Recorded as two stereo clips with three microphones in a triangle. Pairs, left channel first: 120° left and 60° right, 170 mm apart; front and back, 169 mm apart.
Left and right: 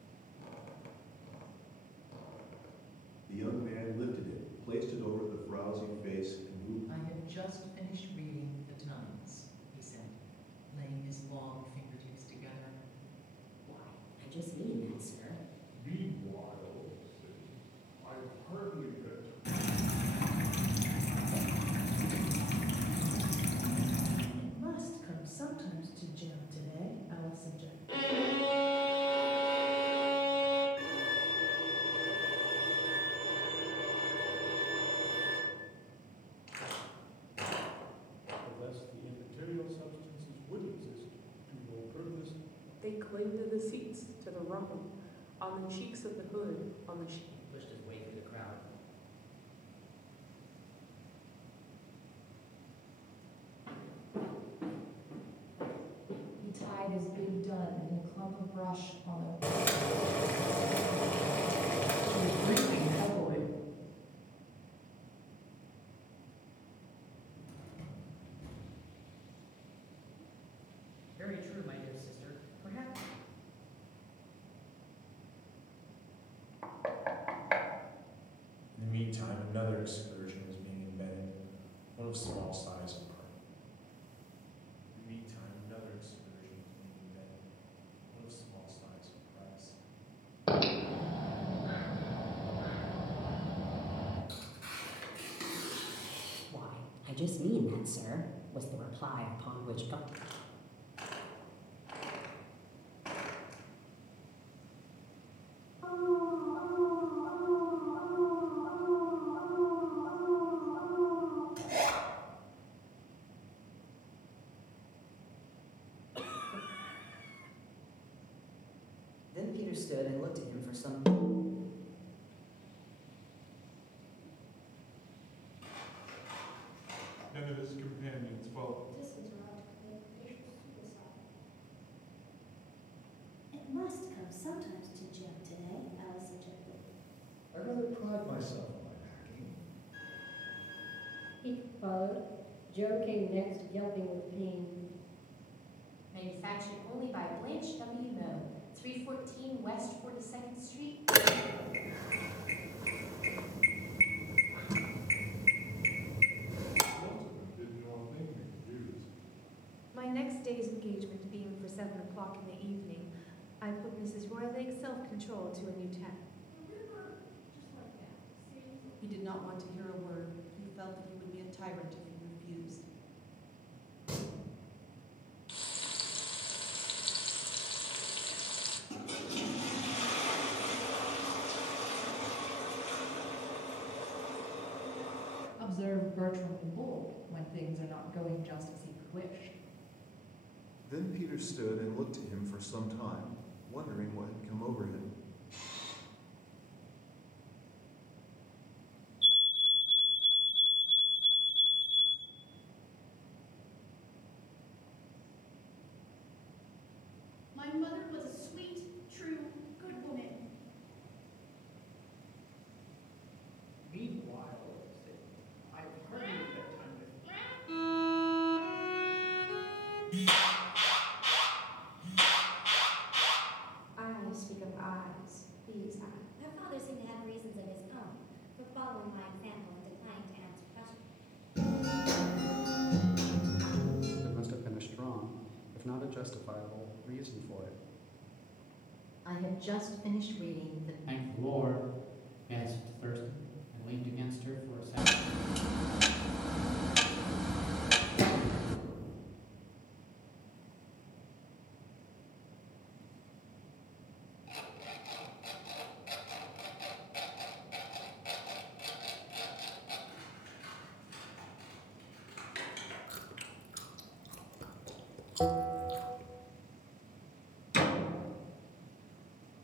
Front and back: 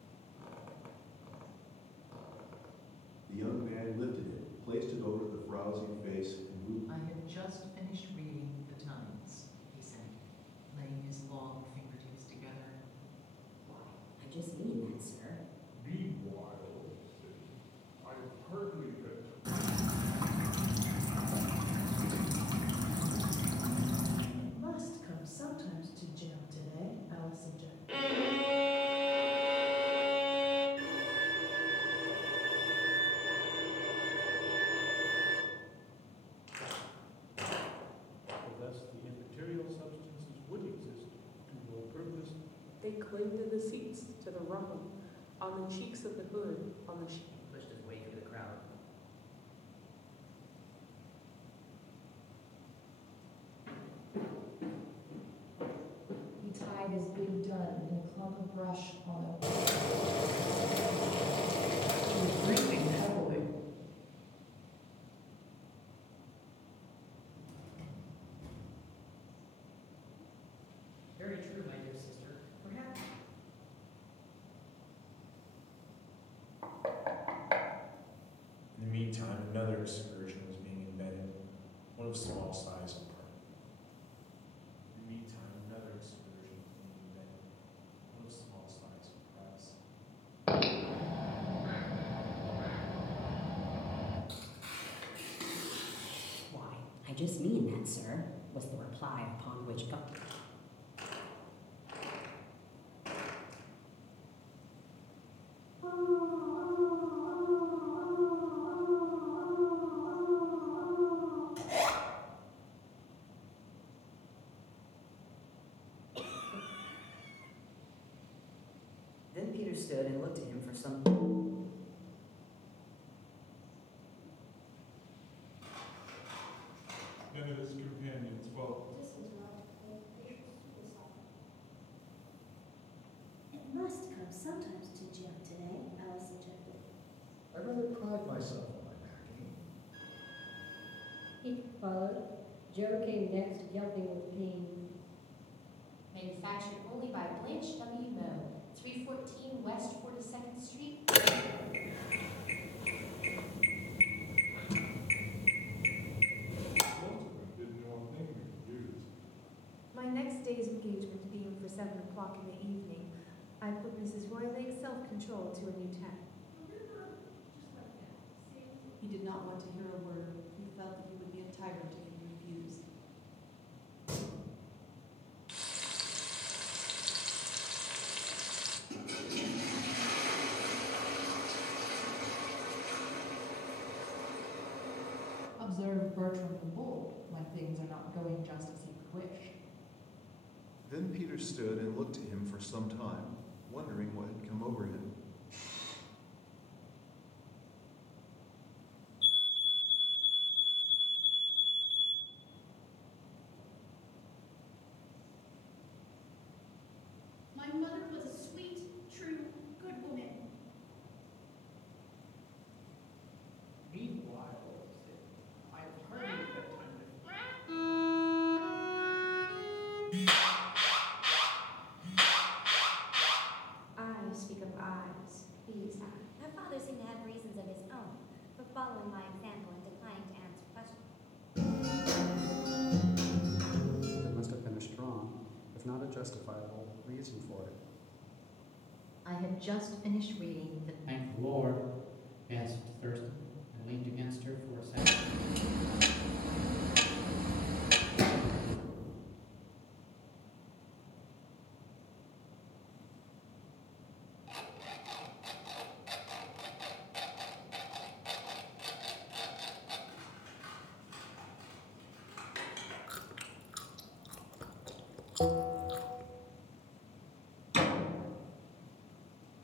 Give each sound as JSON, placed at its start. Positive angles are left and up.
{"t": 0.4, "sound": "a squeak", "azimuth_deg": 100, "distance_m": 0.9}
{"t": 3.3, "sound": "a man speaking", "azimuth_deg": 125, "distance_m": 3.0}
{"t": 6.9, "sound": "a woman speaking", "azimuth_deg": 100, "distance_m": 2.5}
{"t": 13.7, "sound": "a woman speaking", "azimuth_deg": 120, "distance_m": 3.0}
{"t": 15.7, "sound": "a man speaking", "azimuth_deg": 115, "distance_m": 1.9}
{"t": 19.4, "sound": "dripping", "azimuth_deg": 115, "distance_m": 0.6}
{"t": 24.4, "sound": "a woman speaking", "azimuth_deg": 50, "distance_m": 1.4}
{"t": 27.9, "sound": "a violin", "azimuth_deg": 100, "distance_m": 1.3}
{"t": 30.8, "sound": "a violin", "azimuth_deg": 145, "distance_m": 3.5}
{"t": 36.5, "sound": "a crack", "azimuth_deg": 105, "distance_m": 2.5}
{"t": 38.5, "sound": "a man speaking", "azimuth_deg": -75, "distance_m": 1.0}
{"t": 42.8, "sound": "a woman speaking", "azimuth_deg": -120, "distance_m": 1.0}
{"t": 47.3, "sound": "a man speaking", "azimuth_deg": 75, "distance_m": 2.0}
{"t": 53.7, "sound": "footsteps", "azimuth_deg": 5, "distance_m": 1.5}
{"t": 56.4, "sound": "a woman speaking", "azimuth_deg": 155, "distance_m": 3.5}
{"t": 59.4, "sound": "boiling", "azimuth_deg": 45, "distance_m": 1.0}
{"t": 62.1, "sound": "a woman speaking", "azimuth_deg": 170, "distance_m": 2.5}
{"t": 67.1, "sound": "a cupboard door", "azimuth_deg": 145, "distance_m": 2.5}
{"t": 71.2, "sound": "a man speaking", "azimuth_deg": 15, "distance_m": 1.6}
{"t": 73.0, "sound": "a gunshot", "azimuth_deg": 30, "distance_m": 1.6}
{"t": 76.6, "sound": "knocking", "azimuth_deg": -145, "distance_m": 0.8}
{"t": 78.7, "sound": "a man speaking", "azimuth_deg": -15, "distance_m": 1.6}
{"t": 82.2, "sound": "knocking", "azimuth_deg": 165, "distance_m": 2.5}
{"t": 84.9, "sound": "a man speaking", "azimuth_deg": 115, "distance_m": 2.5}
{"t": 90.5, "sound": "breathing", "azimuth_deg": 75, "distance_m": 1.5}
{"t": 94.3, "sound": "tearing paper", "azimuth_deg": 130, "distance_m": 2.5}
{"t": 96.5, "sound": "a woman speaking", "azimuth_deg": 0, "distance_m": 1.3}
{"t": 100.1, "sound": "a crack", "azimuth_deg": 25, "distance_m": 2.5}
{"t": 105.8, "sound": "an alarm", "azimuth_deg": 40, "distance_m": 1.7}
{"t": 111.6, "sound": "a zipper", "azimuth_deg": -50, "distance_m": 1.8}
{"t": 116.2, "sound": "a cough", "azimuth_deg": -170, "distance_m": 1.0}
{"t": 119.3, "sound": "a man speaking", "azimuth_deg": -60, "distance_m": 1.2}
{"t": 121.1, "sound": "a snare drum", "azimuth_deg": -140, "distance_m": 0.7}
{"t": 125.6, "sound": "scissors", "azimuth_deg": 120, "distance_m": 2.5}
{"t": 127.3, "sound": "a man speaking", "azimuth_deg": -170, "distance_m": 1.8}
{"t": 128.8, "sound": "a woman speaking", "azimuth_deg": 115, "distance_m": 3.0}
{"t": 133.5, "sound": "a woman speaking", "azimuth_deg": 165, "distance_m": 3.0}
{"t": 137.5, "sound": "a man speaking", "azimuth_deg": 135, "distance_m": 1.4}
{"t": 139.9, "sound": "a violin", "azimuth_deg": 60, "distance_m": 2.0}
{"t": 141.4, "sound": "a woman speaking", "azimuth_deg": 145, "distance_m": 1.1}
{"t": 146.1, "sound": "a woman speaking", "azimuth_deg": 50, "distance_m": 2.0}
{"t": 151.1, "sound": "an alarm", "azimuth_deg": -5, "distance_m": 0.6}
{"t": 156.9, "sound": "a man speaking", "azimuth_deg": 145, "distance_m": 3.0}
{"t": 159.9, "sound": "a woman speaking", "azimuth_deg": 40, "distance_m": 0.9}
{"t": 166.5, "sound": "a woman speaking", "azimuth_deg": 155, "distance_m": 3.0}
{"t": 169.0, "sound": "a woman speaking", "azimuth_deg": 30, "distance_m": 1.8}
{"t": 174.1, "sound": "singing", "azimuth_deg": -125, "distance_m": 1.5}
{"t": 175.5, "sound": "frying", "azimuth_deg": 100, "distance_m": 0.6}
{"t": 178.9, "sound": "a toilet flushing", "azimuth_deg": 165, "distance_m": 0.8}
{"t": 185.6, "sound": "a woman speaking", "azimuth_deg": 120, "distance_m": 2.0}
{"t": 190.9, "sound": "a man speaking", "azimuth_deg": 75, "distance_m": 0.8}
{"t": 195.5, "sound": "a camera shutter", "azimuth_deg": 150, "distance_m": 1.6}
{"t": 199.2, "sound": "a fire alarm", "azimuth_deg": -50, "distance_m": 3.0}
{"t": 207.5, "sound": "a woman speaking", "azimuth_deg": 150, "distance_m": 3.0}
{"t": 213.8, "sound": "a man speaking", "azimuth_deg": 130, "distance_m": 3.0}
{"t": 216.1, "sound": "a cat meowing", "azimuth_deg": 80, "distance_m": 1.0}
{"t": 217.7, "sound": "a violin", "azimuth_deg": 60, "distance_m": 0.8}
{"t": 220.1, "sound": "an alarm", "azimuth_deg": 100, "distance_m": 1.8}
{"t": 224.0, "sound": "a woman speaking", "azimuth_deg": 80, "distance_m": 1.5}
{"t": 226.4, "sound": "a woman speaking", "azimuth_deg": -70, "distance_m": 1.3}
{"t": 231.6, "sound": "a guitar", "azimuth_deg": 120, "distance_m": 3.5}
{"t": 234.2, "sound": "a man speaking", "azimuth_deg": -130, "distance_m": 0.8}
{"t": 239.2, "sound": "a woman speaking", "azimuth_deg": 75, "distance_m": 0.9}
{"t": 241.1, "sound": "a man speaking", "azimuth_deg": 155, "distance_m": 2.0}
{"t": 245.0, "sound": "ticking", "azimuth_deg": -150, "distance_m": 0.6}
{"t": 248.2, "sound": "a gunshot", "azimuth_deg": 170, "distance_m": 2.5}
{"t": 254.5, "sound": "an alarm clock", "azimuth_deg": 85, "distance_m": 0.8}
{"t": 260.1, "sound": "scissors", "azimuth_deg": 110, "distance_m": 2.5}
{"t": 263.1, "sound": "chewing", "azimuth_deg": -90, "distance_m": 0.9}
{"t": 265.4, "sound": "a bell", "azimuth_deg": -130, "distance_m": 0.5}
{"t": 267.7, "sound": "a door slam", "azimuth_deg": 130, "distance_m": 1.9}